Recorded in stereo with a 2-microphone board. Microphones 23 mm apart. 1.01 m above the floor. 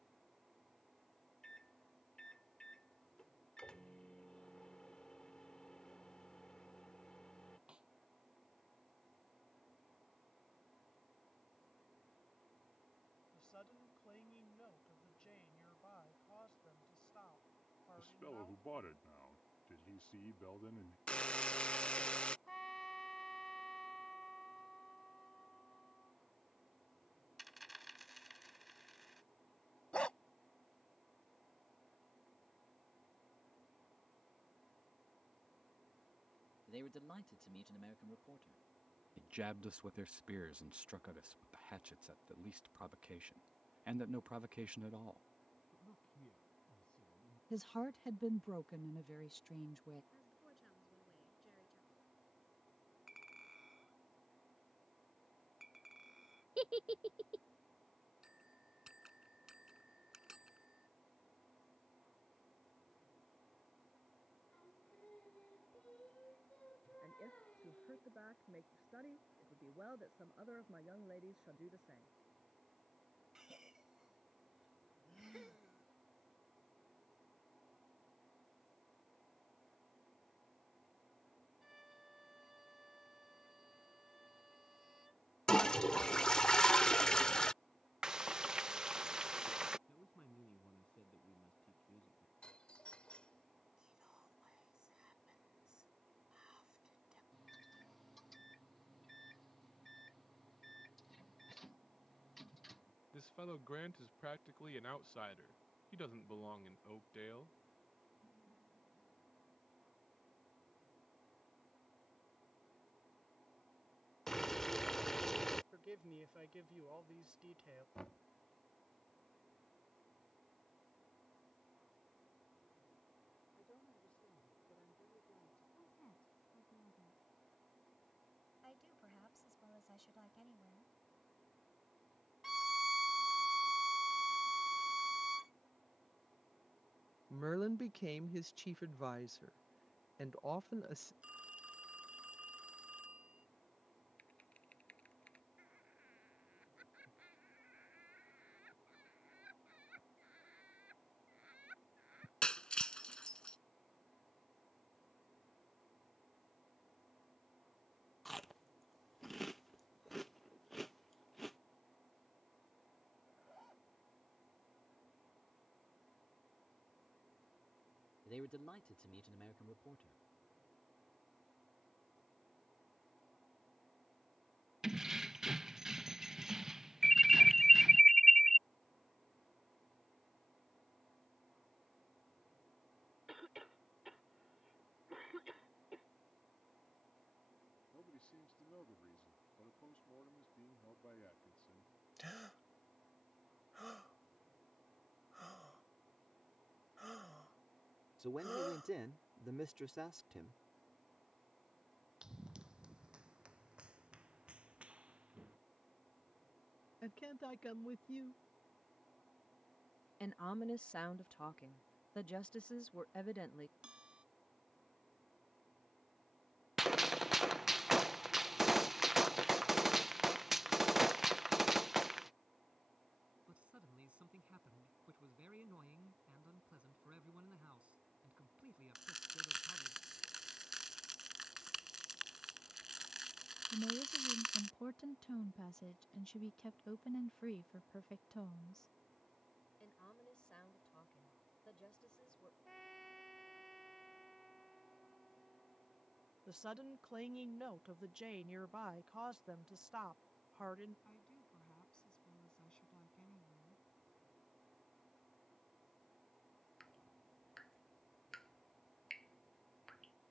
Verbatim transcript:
The sudden clanging note of the jay nearby caused them to stop. This fellow who bought it now, did he see Belden and... They were delighted to meet an American reporter. They jabbed us with their spears and struck at us with the hatchets at the least provocation, and at no provocation at all. But look here, I said. His heart had been broken in a very strange way. As the four chums went away, Jerry chuckled. And if, to hurt the back, make you study, it would be well that some other of my young ladies shall do the same. That was my meaning when I said that we must teach music. It always happens after death. This fellow Grant is practically an outsider. He doesn't belong in Oakdale. Forgive me if I give you all these details. I don't understand it, but I'm very glad to... Oh, Pat, cried the other. I do, perhaps, as well as I should like anywhere. Merlin became his chief advisor, and often ass- They were delighted to meet an American reporter. Nobody seems to know the reason, but a post-mortem is being held by Atkinson. So when he went in, the mistress asked him, "And can't I come with you?" An ominous sound of talking. The justices were evidently... But suddenly something happened, which was very annoying and unpleasant for everyone in the house, and completely upset David Powers. The nose is an important tone passage and should be kept open and free for perfect tones. An ominous sound of talking. The justices were... The sudden clanging note of the jay nearby caused them to stop. Hardened. I do, perhaps, as well as I should like anywhere.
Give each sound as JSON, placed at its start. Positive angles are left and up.
{"t": 1.4, "sound": "a microwave", "side_deg": 40}
{"t": 7.7, "sound": "a snare drum", "side_deg": -50}
{"t": 13.3, "sound": "a woman speaking", "side_deg": 45}
{"t": 18.0, "sound": "a man speaking", "side_deg": 70}
{"t": 21.1, "sound": "a buzzer", "side_deg": 65}
{"t": 22.5, "sound": "a trumpet", "side_deg": 25}
{"t": 27.4, "sound": "a dropped coin", "side_deg": 5}
{"t": 29.9, "sound": "a dog barking", "side_deg": 60}
{"t": 36.7, "sound": "a man speaking", "side_deg": 25}
{"t": 39.2, "sound": "a man speaking", "side_deg": -70}
{"t": 45.7, "sound": "a man speaking", "side_deg": 50}
{"t": 47.5, "sound": "a woman speaking", "side_deg": 10}
{"t": 50.1, "sound": "a woman speaking", "side_deg": 5}
{"t": 53.1, "sound": "a clink", "side_deg": -10}
{"t": 56.6, "sound": "a giggle", "side_deg": -55}
{"t": 58.2, "sound": "a bell", "side_deg": -25}
{"t": 64.5, "sound": "singing", "side_deg": 80}
{"t": 67.0, "sound": "a woman speaking", "side_deg": -30}
{"t": 73.3, "sound": "a gasp", "side_deg": -30}
{"t": 75.0, "sound": "a gasp", "side_deg": 30}
{"t": 81.6, "sound": "a violin", "side_deg": -15}
{"t": 85.5, "sound": "a toilet flushing", "side_deg": 35}
{"t": 88.0, "sound": "frying", "side_deg": -35}
{"t": 89.9, "sound": "a man speaking", "side_deg": 60}
{"t": 92.4, "sound": "a doorbell", "side_deg": 60}
{"t": 93.8, "sound": "whispering", "side_deg": -35}
{"t": 97.3, "sound": "a microwave", "side_deg": 5}
{"t": 103.1, "sound": "a man speaking", "side_deg": 50}
{"t": 108.2, "sound": "laughter", "side_deg": 40}
{"t": 114.3, "sound": "boiling", "side_deg": 25}
{"t": 115.7, "sound": "a man speaking", "side_deg": -50}
{"t": 118.0, "sound": "knocking", "side_deg": 40}
{"t": 123.5, "sound": "a woman speaking", "side_deg": 70}
{"t": 125.8, "sound": "a woman speaking", "side_deg": 80}
{"t": 128.6, "sound": "a woman speaking", "side_deg": 0}
{"t": 132.4, "sound": "a violin", "side_deg": -20}
{"t": 137.3, "sound": "a woman speaking", "side_deg": -5}
{"t": 141.2, "sound": "a phone ringing", "side_deg": -65}
{"t": 144.2, "sound": "typing on a keyboard", "side_deg": 85}
{"t": 145.6, "sound": "laughter", "side_deg": -75}
{"t": 152.4, "sound": "breaking glass", "side_deg": 50}
{"t": 158.2, "sound": "chewing", "side_deg": 5}
{"t": 163.3, "sound": "a zipper", "side_deg": 5}
{"t": 168.2, "sound": "a man speaking", "side_deg": 60}
{"t": 174.8, "sound": "keys jangling", "side_deg": -25}
{"t": 177.0, "sound": "an alarm", "side_deg": 15}
{"t": 183.3, "sound": "a cough", "side_deg": -10}
{"t": 187.9, "sound": "a man speaking", "side_deg": 65}
{"t": 192.2, "sound": "a gasp", "side_deg": 0}
{"t": 198.2, "sound": "a man speaking", "side_deg": -25}
{"t": 202.2, "sound": "running footsteps", "side_deg": -30}
{"t": 207.0, "sound": "a man speaking", "side_deg": 65}
{"t": 210.2, "sound": "a woman speaking", "side_deg": 60}
{"t": 213.8, "sound": "a bell", "side_deg": -50}
{"t": 216.8, "sound": "a gunshot", "side_deg": -15}
{"t": 223.5, "sound": "a man speaking", "side_deg": -80}
{"t": 228.9, "sound": "a crack", "side_deg": -20}
{"t": 233.7, "sound": "a woman speaking", "side_deg": 30}
{"t": 239.8, "sound": "a woman speaking", "side_deg": 50}
{"t": 242.7, "sound": "a trumpet", "side_deg": 5}
{"t": 246.5, "sound": "a woman speaking", "side_deg": -35}
{"t": 251.1, "sound": "a woman speaking", "side_deg": 40}
{"t": 256.8, "sound": "dripping", "side_deg": 20}